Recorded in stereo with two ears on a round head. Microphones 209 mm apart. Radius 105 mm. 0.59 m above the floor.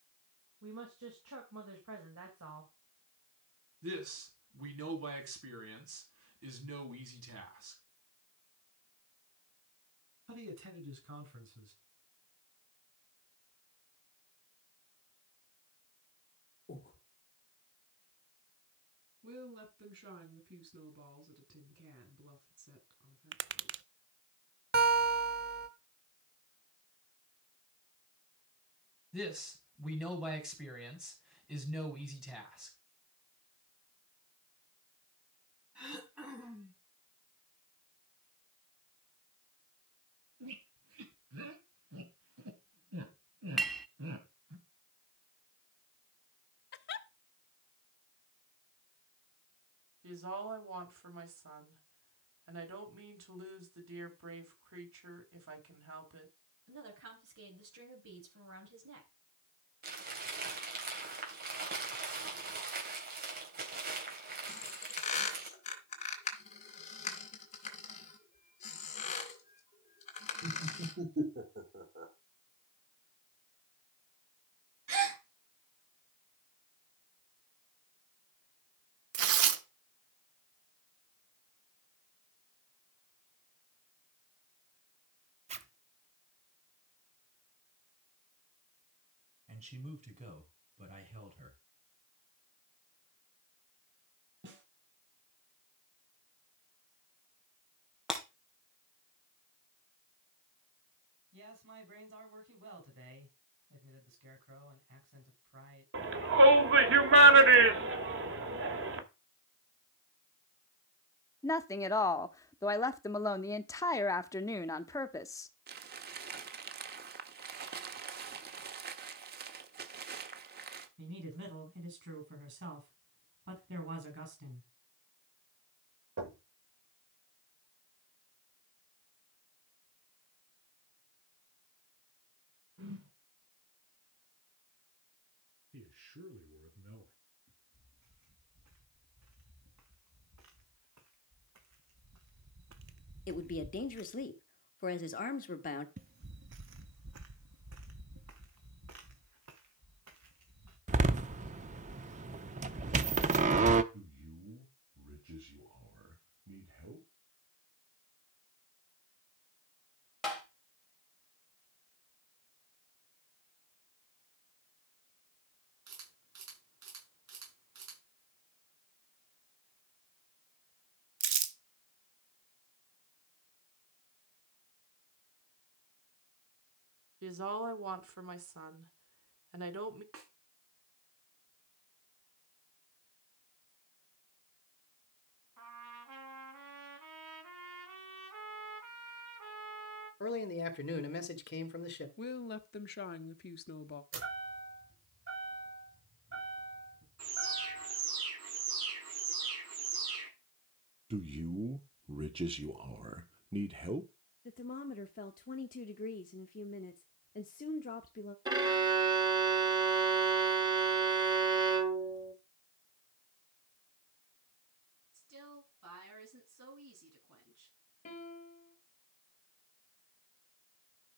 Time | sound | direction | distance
0.6 | a woman speaking | 70° right (ahead or behind) | 3 m
3.8 | a man speaking | 65° right (ahead or behind) | 5 m
10.3 | a man speaking | 60° right (ahead or behind) | 7 m
16.7 | breathing | 40° left (ahead or behind) | 2.5 m
19.2 | a woman speaking | 50° right (ahead or behind) | 6 m
23.3 | tapping | 50° right (ahead or behind) | 0.5 m
24.7 | a guitar | 45° right (ahead or behind) | 1.8 m
29.1 | a man speaking | centre (ahead or behind) | 4.5 m
35.8 | throat clearing | 5° right (ahead or behind) | 3.5 m
40.4 | a squeak | 65° right (ahead or behind) | 2.5 m
43.6 | a clink | centre (ahead or behind) | 0.7 m
46.7 | a giggle | 45° left (ahead or behind) | 0.8 m
50.0 | a woman speaking | 65° right (ahead or behind) | 4 m
56.7 | a woman speaking | 60° right (ahead or behind) | 4.5 m
59.8 | crumpling | 40° right (ahead or behind) | 3.5 m
64.5 | a squeak | 30° left (ahead or behind) | 3 m
70.4 | laughter | 45° right (ahead or behind) | 2.5 m
74.9 | a gasp | 75° right (ahead or behind) | 6 m
79.1 | tearing paper | 65° right (ahead or behind) | 1.2 m
85.5 | a zipper | 30° right (ahead or behind) | 1.0 m
89.5 | a man speaking | 30° right (ahead or behind) | 4.5 m
94.4 | a snare drum | 50° right (ahead or behind) | 5 m
98.1 | breaking glass | centre (ahead or behind) | 2.5 m
101.3 | a man speaking | 55° right (ahead or behind) | 5.5 m
105.9 | a shout | 55° right (ahead or behind) | 3 m
111.4 | a woman speaking | 15° left (ahead or behind) | 0.9 m
115.7 | crumpling | 45° right (ahead or behind) | 1.2 m
121.0 | a man speaking | 50° right (ahead or behind) | 5.5 m
126.2 | knocking | 65° right (ahead or behind) | 9 m
132.8 | a whoosh | 55° right (ahead or behind) | 3.5 m
135.7 | a man speaking | 50° right (ahead or behind) | 7.5 m
137.5 | footsteps | 85° right | 8 m
143.3 | a woman speaking | 35° left (ahead or behind) | 1.5 m
146.0 | footsteps | 35° right (ahead or behind) | 0.7 m
150.9 | a door slam | 30° right (ahead or behind) | 0.8 m
153.9 | a man speaking | 65° right (ahead or behind) | 3 m
160.2 | tapping | centre (ahead or behind) | 3.5 m
165.9 | a camera shutter | 75° right (ahead or behind) | 6.5 m
171.2 | crumpling | 60° right (ahead or behind) | 1.9 m
177.2 | a woman speaking | 65° right (ahead or behind) | 1.7 m
180.1 | a snare drum | 65° right (ahead or behind) | 3 m
185.6 | a trumpet | 85° right | 3.5 m
190.2 | a man speaking | 45° left (ahead or behind) | 1.9 m
192.2 | a woman speaking | 45° left (ahead or behind) | 1.0 m
194.1 | a chime | 60° right (ahead or behind) | 6.5 m
197.2 | an alarm | 70° right (ahead or behind) | 8.5 m
201.1 | a man speaking | 25° right (ahead or behind) | 1.1 m
204.4 | a woman speaking | 35° left (ahead or behind) | 0.9 m
208.4 | a violin | 20° right (ahead or behind) | 1.3 m
215.1 | a woman speaking | 80° right | 6.5 m
218.1 | a piano | 30° left (ahead or behind) | 2.5 m